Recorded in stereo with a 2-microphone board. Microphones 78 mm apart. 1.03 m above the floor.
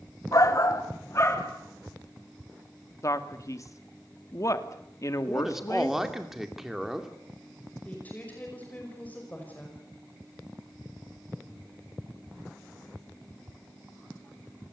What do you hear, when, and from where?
0.3 s a shout: 50° left (ahead or behind), 1.8 m; by 1.5 s 40° left (ahead or behind), 3 m
3.0 s a man speaking: 45° left (ahead or behind), 1.9 m
5.3 s a man speaking: 5° right (ahead or behind), 2.5 m
7.8 s a woman speaking: 20° left (ahead or behind), 5 m